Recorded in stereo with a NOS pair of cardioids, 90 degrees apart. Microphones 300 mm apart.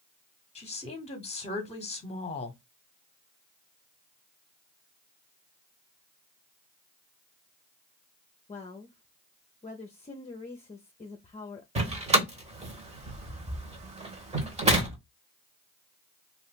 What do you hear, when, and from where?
0.6 s a woman speaking: 20° left, 1.1 m
8.5 s a woman speaking: 20° left, 0.7 m
11.8 s a door slam: 20° right, 1.3 m